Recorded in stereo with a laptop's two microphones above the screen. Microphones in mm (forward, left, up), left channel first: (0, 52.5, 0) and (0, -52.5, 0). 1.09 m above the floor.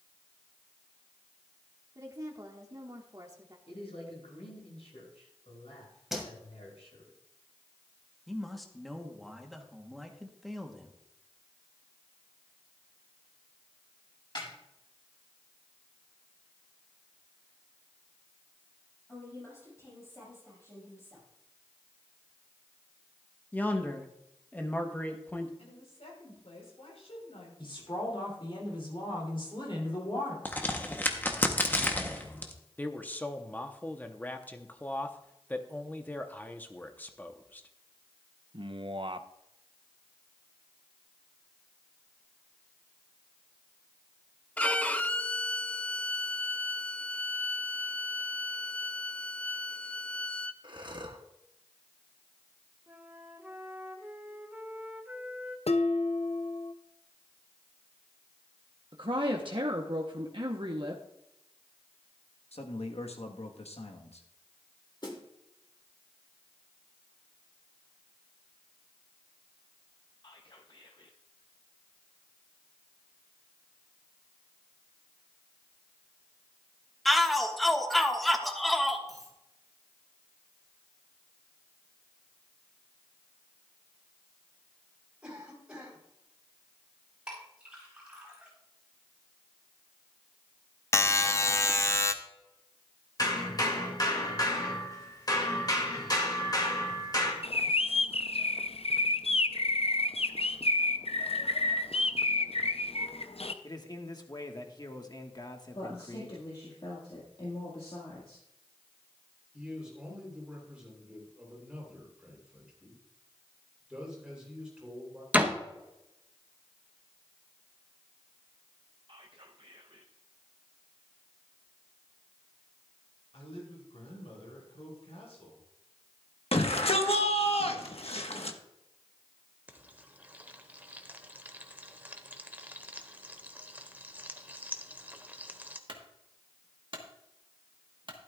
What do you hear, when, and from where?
1.9 s a woman speaking: 35° right (ahead or behind), 1.4 m
3.7 s a man speaking: 80° left, 6.5 m
6.1 s a whoosh: centre (ahead or behind), 1.6 m
8.3 s a man speaking: centre (ahead or behind), 1.0 m
14.3 s a snare drum: 45° left (ahead or behind), 6 m
19.1 s a woman speaking: 25° left (ahead or behind), 6 m
23.5 s a man speaking: 15° left (ahead or behind), 1.0 m
25.6 s a woman speaking: 80° left, 4 m
27.6 s a woman speaking: 55° left (ahead or behind), 3 m
30.4 s a crack: 20° left (ahead or behind), 0.9 m
32.8 s a man speaking: 15° left (ahead or behind), 0.7 m
38.5 s a man speaking: 55° right (ahead or behind), 0.5 m
44.6 s a violin: 15° left (ahead or behind), 0.6 m
50.6 s breathing: 50° right (ahead or behind), 0.9 m
52.9 s a flute: 15° right (ahead or behind), 0.8 m
55.7 s dishes clattering: 75° left (ahead or behind), 0.6 m
58.9 s a woman speaking: 50° right (ahead or behind), 0.9 m
62.5 s a man speaking: 80° left, 1.3 m
65.0 s a snare drum: 45° left (ahead or behind), 2.5 m
70.2 s whispering: 45° left (ahead or behind), 0.7 m
77.0 s a shout: centre (ahead or behind), 1.4 m
79.1 s a dropped coin: centre (ahead or behind), 6.5 m
85.2 s a cough: 10° right (ahead or behind), 4 m
87.3 s a clink: 5° right (ahead or behind), 4 m
90.9 s a buzzer: 25° left (ahead or behind), 0.5 m
93.2 s hammering: 40° left (ahead or behind), 2.5 m
97.4 s a bird: 70° left (ahead or behind), 0.6 m
103.6 s a man speaking: 40° left (ahead or behind), 1.4 m
105.7 s a woman speaking: 55° left (ahead or behind), 1.9 m
109.5 s a man speaking: 10° right (ahead or behind), 3.5 m
115.3 s a door slam: 15° right (ahead or behind), 0.9 m
119.1 s whispering: 50° right (ahead or behind), 0.7 m
123.3 s a man speaking: 70° left (ahead or behind), 6 m
126.5 s a shout: 70° left (ahead or behind), 1.2 m
129.7 s frying: 15° right (ahead or behind), 0.9 m
135.9 s a clunk: 50° right (ahead or behind), 1.3 m